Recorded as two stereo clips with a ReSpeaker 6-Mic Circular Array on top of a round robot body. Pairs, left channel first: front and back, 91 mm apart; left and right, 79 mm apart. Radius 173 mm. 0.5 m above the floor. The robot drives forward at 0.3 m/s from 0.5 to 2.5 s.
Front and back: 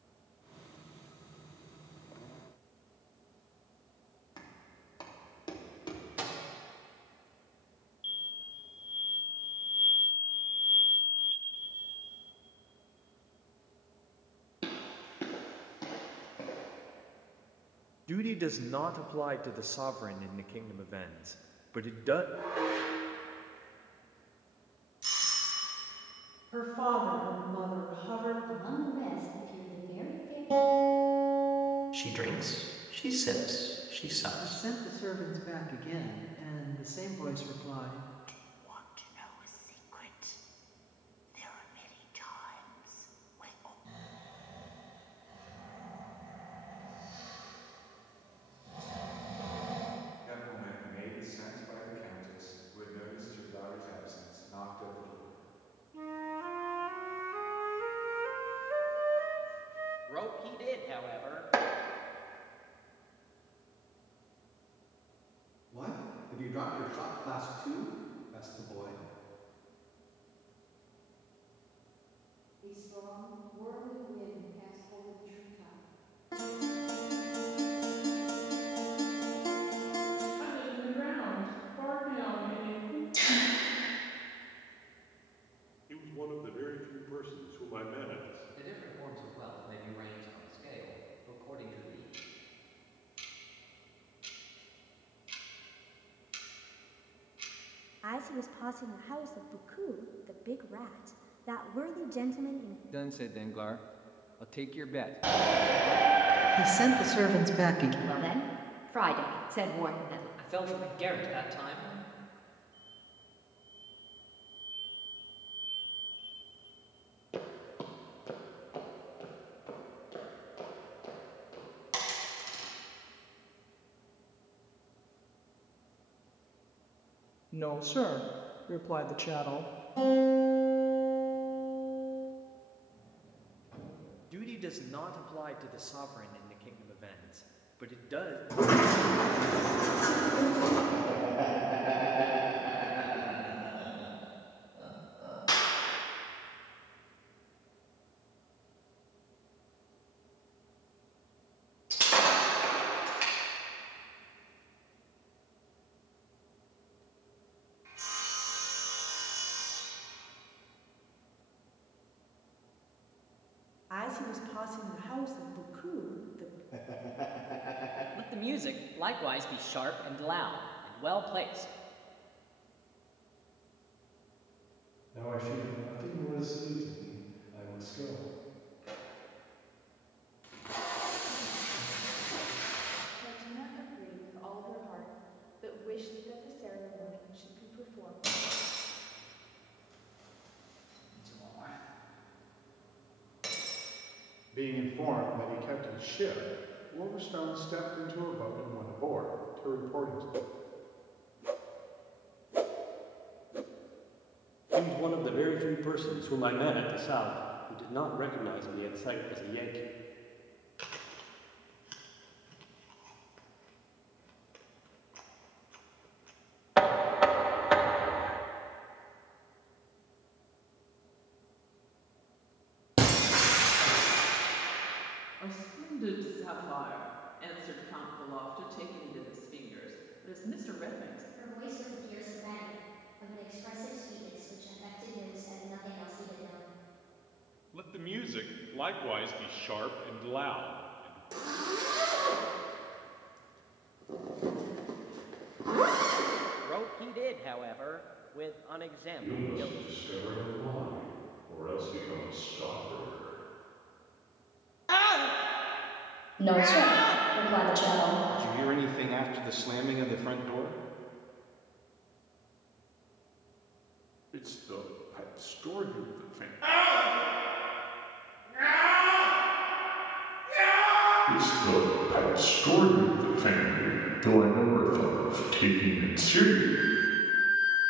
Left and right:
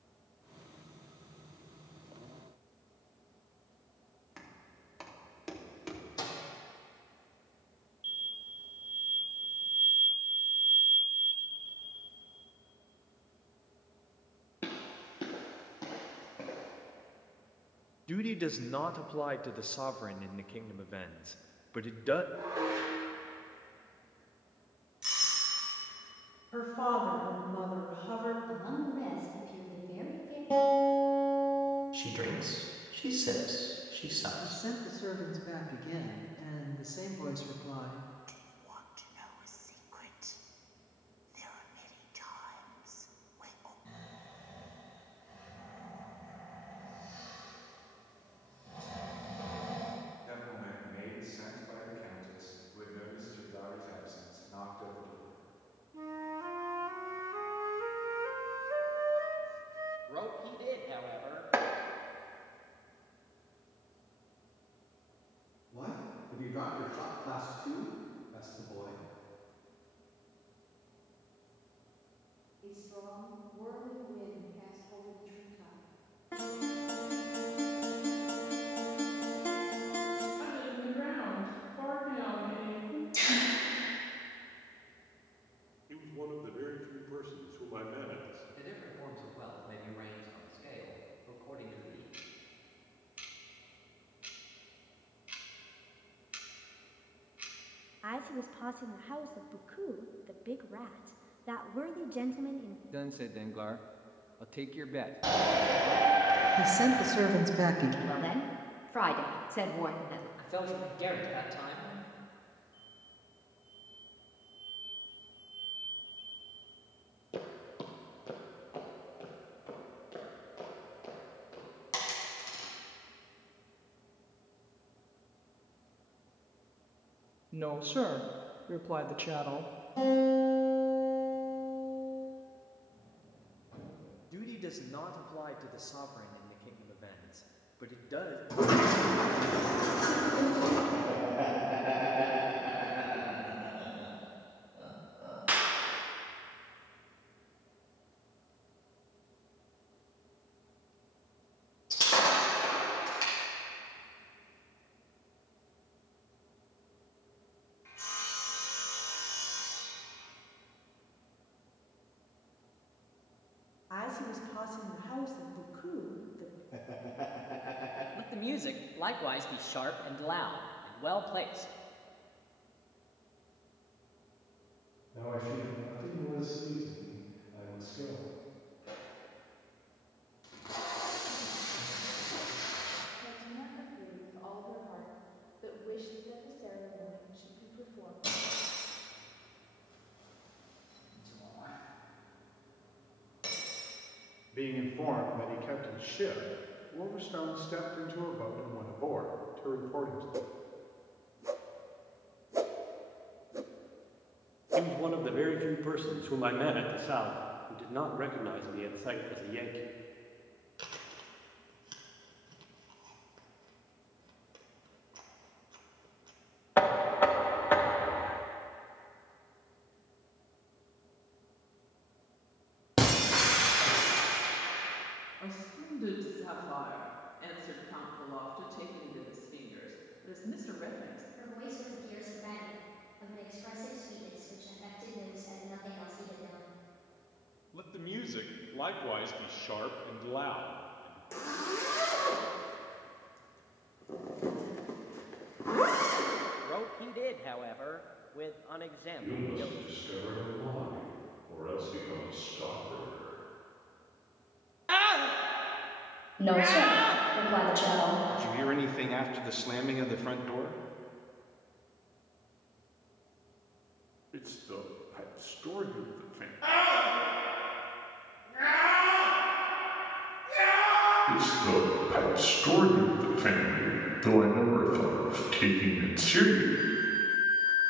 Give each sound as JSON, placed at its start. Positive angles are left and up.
{"t": 4.4, "sound": "knocking", "azimuth_deg": 0, "distance_m": 1.4}
{"t": 6.2, "sound": "a microwave", "azimuth_deg": 110, "distance_m": 1.6}
{"t": 8.0, "sound": "an explosion", "azimuth_deg": -15, "distance_m": 0.6}
{"t": 14.6, "sound": "footsteps", "azimuth_deg": 155, "distance_m": 0.6}
{"t": 18.1, "sound": "a man speaking", "azimuth_deg": 150, "distance_m": 0.7}
{"t": 22.3, "sound": "dishes clattering", "azimuth_deg": -130, "distance_m": 2.0}
{"t": 25.0, "sound": "a doorbell", "azimuth_deg": -170, "distance_m": 4.0}
{"t": 26.5, "sound": "a woman speaking", "azimuth_deg": 150, "distance_m": 3.0}
{"t": 28.5, "sound": "a woman speaking", "azimuth_deg": 45, "distance_m": 4.0}
{"t": 30.5, "sound": "a guitar", "azimuth_deg": 160, "distance_m": 2.5}
{"t": 31.9, "sound": "a man speaking", "azimuth_deg": -90, "distance_m": 1.9}
{"t": 34.4, "sound": "a woman speaking", "azimuth_deg": 65, "distance_m": 1.2}
{"t": 38.3, "sound": "whispering", "azimuth_deg": -60, "distance_m": 0.8}
{"t": 43.9, "sound": "snoring", "azimuth_deg": 160, "distance_m": 2.5}
{"t": 50.2, "sound": "a man speaking", "azimuth_deg": 55, "distance_m": 5.0}
{"t": 55.9, "sound": "a flute", "azimuth_deg": -125, "distance_m": 0.9}
{"t": 60.1, "sound": "a man speaking", "azimuth_deg": -85, "distance_m": 1.3}
{"t": 61.5, "sound": "chopping", "azimuth_deg": -140, "distance_m": 1.2}
{"t": 65.7, "sound": "a man speaking", "azimuth_deg": 95, "distance_m": 2.5}
{"t": 72.6, "sound": "a woman speaking", "azimuth_deg": -170, "distance_m": 2.5}
{"t": 76.3, "sound": "a guitar", "azimuth_deg": 30, "distance_m": 1.7}
{"t": 80.4, "sound": "a woman speaking", "azimuth_deg": 45, "distance_m": 3.5}
{"t": 83.1, "sound": "a gasp", "azimuth_deg": 45, "distance_m": 3.0}
{"t": 85.9, "sound": "a man speaking", "azimuth_deg": -60, "distance_m": 1.7}
{"t": 88.5, "sound": "a man speaking", "azimuth_deg": 150, "distance_m": 4.0}
{"t": 92.1, "sound": "ticking", "azimuth_deg": -160, "distance_m": 1.0}
{"t": 98.0, "sound": "a woman speaking", "azimuth_deg": -145, "distance_m": 0.9}
{"t": 102.9, "sound": "a man speaking", "azimuth_deg": -55, "distance_m": 0.7}
{"t": 105.2, "sound": "a shout", "azimuth_deg": -125, "distance_m": 3.5}
{"t": 106.6, "sound": "a woman speaking", "azimuth_deg": -95, "distance_m": 1.1}
{"t": 108.1, "sound": "a woman speaking", "azimuth_deg": 130, "distance_m": 1.1}
{"t": 110.4, "sound": "a man speaking", "azimuth_deg": 95, "distance_m": 2.5}
{"t": 112.7, "sound": "an explosion", "azimuth_deg": 125, "distance_m": 1.9}
{"t": 117.3, "sound": "footsteps", "azimuth_deg": 100, "distance_m": 0.6}
{"t": 121.9, "sound": "a dropped coin", "azimuth_deg": 135, "distance_m": 2.0}
{"t": 127.5, "sound": "a woman speaking", "azimuth_deg": -40, "distance_m": 0.8}
{"t": 130.0, "sound": "a guitar", "azimuth_deg": 55, "distance_m": 4.5}
{"t": 132.9, "sound": "a sliding door", "azimuth_deg": 75, "distance_m": 3.0}
{"t": 134.3, "sound": "a man speaking", "azimuth_deg": 100, "distance_m": 1.0}
{"t": 138.5, "sound": "a sliding door", "azimuth_deg": 60, "distance_m": 1.6}
{"t": 140.9, "sound": "laughter", "azimuth_deg": -155, "distance_m": 3.0}
{"t": 145.5, "sound": "a clap", "azimuth_deg": -25, "distance_m": 1.1}
{"t": 151.9, "sound": "breaking glass", "azimuth_deg": 110, "distance_m": 4.0}
{"t": 157.8, "sound": "sawing", "azimuth_deg": 135, "distance_m": 1.5}
{"t": 163.9, "sound": "a woman speaking", "azimuth_deg": 100, "distance_m": 1.5}
{"t": 166.7, "sound": "laughter", "azimuth_deg": 50, "distance_m": 1.5}
{"t": 168.2, "sound": "a man speaking", "azimuth_deg": 130, "distance_m": 0.9}
{"t": 175.1, "sound": "a man speaking", "azimuth_deg": 90, "distance_m": 4.0}
{"t": 178.8, "sound": "a pop", "azimuth_deg": 95, "distance_m": 2.5}
{"t": 180.4, "sound": "tape being pulled", "azimuth_deg": 65, "distance_m": 1.2}
{"t": 183.2, "sound": "a woman speaking", "azimuth_deg": 100, "distance_m": 2.5}
{"t": 188.2, "sound": "cutlery clinking", "azimuth_deg": 90, "distance_m": 2.0}
{"t": 194.5, "sound": "a man speaking", "azimuth_deg": 155, "distance_m": 2.0}
{"t": 200.3, "sound": "a whoosh", "azimuth_deg": -120, "distance_m": 0.9}
{"t": 204.8, "sound": "a man speaking", "azimuth_deg": -25, "distance_m": 1.2}
{"t": 210.8, "sound": "chewing", "azimuth_deg": -110, "distance_m": 0.9}
{"t": 216.8, "sound": "knocking", "azimuth_deg": 100, "distance_m": 1.1}
{"t": 223.0, "sound": "breaking glass", "azimuth_deg": 180, "distance_m": 3.5}
{"t": 225.4, "sound": "a woman speaking", "azimuth_deg": 70, "distance_m": 1.8}
{"t": 231.4, "sound": "a woman speaking", "azimuth_deg": 160, "distance_m": 3.5}
{"t": 237.7, "sound": "a man speaking", "azimuth_deg": 105, "distance_m": 1.2}
{"t": 241.3, "sound": "a zipper", "azimuth_deg": 145, "distance_m": 1.3}
{"t": 246.6, "sound": "a man speaking", "azimuth_deg": 130, "distance_m": 0.7}
{"t": 249.2, "sound": "a man speaking", "azimuth_deg": -165, "distance_m": 4.0}
{"t": 254.9, "sound": "a scream", "azimuth_deg": -25, "distance_m": 0.9}
{"t": 256.4, "sound": "a woman speaking", "azimuth_deg": 35, "distance_m": 3.5}
{"t": 258.3, "sound": "a man speaking", "azimuth_deg": 170, "distance_m": 1.4}
{"t": 264.3, "sound": "a man speaking", "azimuth_deg": -140, "distance_m": 1.5}
{"t": 266.6, "sound": "a scream", "azimuth_deg": 120, "distance_m": 4.0}
{"t": 271.3, "sound": "a man speaking", "azimuth_deg": 15, "distance_m": 3.5}
{"t": 276.7, "sound": "a flute", "azimuth_deg": -105, "distance_m": 1.7}